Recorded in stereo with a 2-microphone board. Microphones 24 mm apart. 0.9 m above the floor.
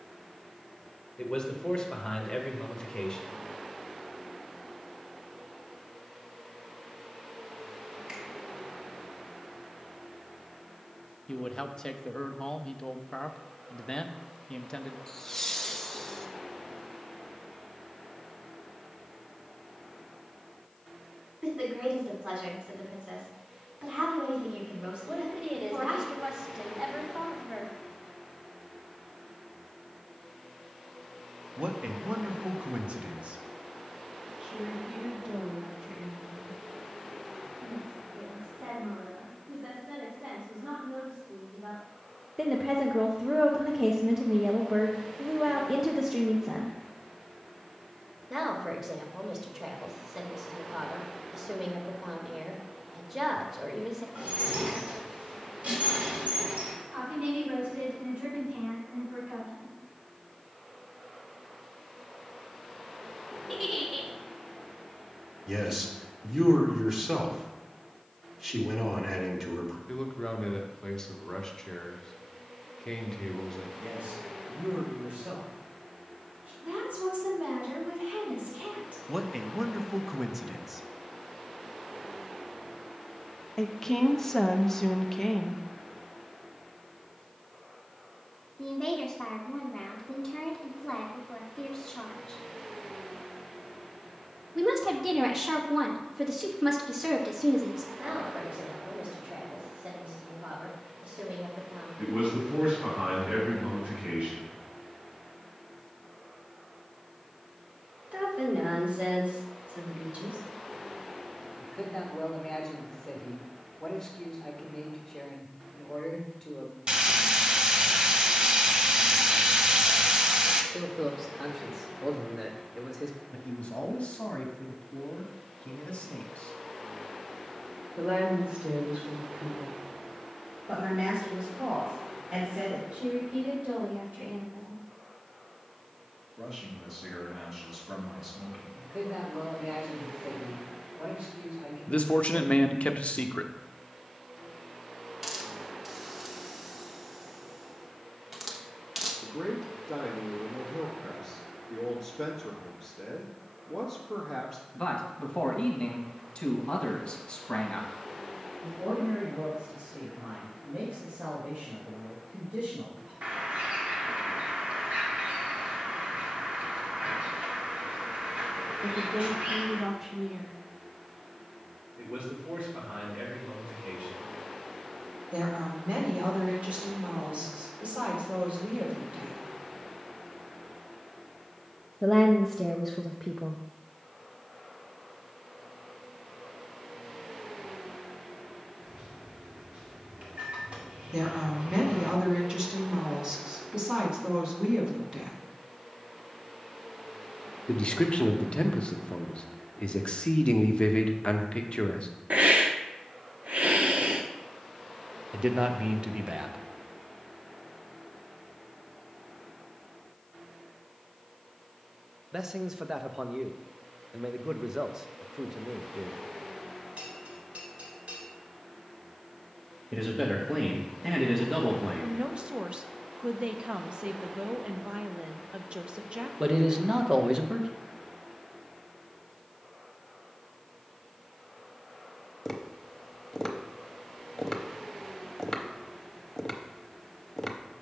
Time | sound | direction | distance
1.2 | a man speaking | 25° left (ahead or behind) | 1.1 m
8.1 | a finger snap | 35° right (ahead or behind) | 1.7 m
11.3 | a man speaking | 25° left (ahead or behind) | 0.6 m
15.1 | laughter | 15° left (ahead or behind) | 0.9 m
21.4 | a woman speaking | 50° right (ahead or behind) | 3 m
25.1 | a woman speaking | 30° right (ahead or behind) | 1.7 m
31.6 | a man speaking | 65° right (ahead or behind) | 0.8 m
34.4 | a woman speaking | 45° right (ahead or behind) | 2 m
37.6 | a woman speaking | 70° right (ahead or behind) | 3 m
42.4 | a woman speaking | 25° right (ahead or behind) | 0.6 m
48.3 | a woman speaking | 10° right (ahead or behind) | 1.4 m
54.1 | dishes clattering | 70° right (ahead or behind) | 3 m
56.9 | a woman speaking | 60° right (ahead or behind) | 3.5 m
63.5 | a giggle | 5° right (ahead or behind) | 1.1 m
65.5 | a man speaking | 15° right (ahead or behind) | 1.3 m
69.9 | a man speaking | 15° left (ahead or behind) | 0.9 m
73.8 | a man speaking | 65° right (ahead or behind) | 4 m
76.6 | a woman speaking | 75° right (ahead or behind) | 3.5 m
79.1 | a man speaking | 10° right (ahead or behind) | 0.6 m
83.6 | a woman speaking | 10° left (ahead or behind) | 0.6 m
88.6 | a woman speaking | 20° left (ahead or behind) | 1.2 m
94.5 | a woman speaking | 20° right (ahead or behind) | 1.3 m
98.0 | a woman speaking | 75° right (ahead or behind) | 1.7 m
102.0 | a man speaking | 75° right (ahead or behind) | 4 m
108.1 | a woman speaking | 75° right (ahead or behind) | 2.5 m
111.6 | a man speaking | 25° left (ahead or behind) | 1.4 m
116.9 | frying | 35° right (ahead or behind) | 0.8 m
120.7 | a man speaking | 20° right (ahead or behind) | 1.4 m
123.3 | a man speaking | 65° left (ahead or behind) | 0.9 m
128.0 | a woman speaking | 60° right (ahead or behind) | 2.5 m
130.7 | a woman speaking | 75° right (ahead or behind) | 2 m
132.9 | a woman speaking | 75° right (ahead or behind) | 4 m
136.4 | a man speaking | 20° right (ahead or behind) | 1.4 m
138.7 | a man speaking | 75° right (ahead or behind) | 3.5 m
141.9 | a man speaking | 60° left (ahead or behind) | 0.6 m
145.2 | a hiss | 10° right (ahead or behind) | 1.0 m
149.2 | a man speaking | 5° right (ahead or behind) | 1.1 m
154.7 | a man speaking | 45° left (ahead or behind) | 1.2 m
158.6 | a man speaking | 85° right | 3.5 m
163.2 | a bird | 70° right (ahead or behind) | 1.5 m
168.8 | a woman speaking | 20° right (ahead or behind) | 0.7 m
172.0 | a man speaking | 75° right (ahead or behind) | 2.5 m
175.3 | a woman speaking | 80° right | 3 m
182.0 | a woman speaking | 5° right (ahead or behind) | 0.5 m
188.8 | a microwave | 60° right (ahead or behind) | 2 m
191.1 | a woman speaking | 35° right (ahead or behind) | 2 m
197.7 | a man speaking | 40° left (ahead or behind) | 0.7 m
202.3 | a hiss | 75° right (ahead or behind) | 0.7 m
205.3 | a man speaking | 45° right (ahead or behind) | 0.6 m
212.3 | a man speaking | 30° right (ahead or behind) | 0.5 m
217.0 | a bell | 70° right (ahead or behind) | 2 m
219.9 | a man speaking | 15° right (ahead or behind) | 0.8 m
222.0 | a woman speaking | 50° right (ahead or behind) | 0.6 m
226.4 | a man speaking | 35° right (ahead or behind) | 0.6 m
232.4 | tapping | 20° left (ahead or behind) | 0.7 m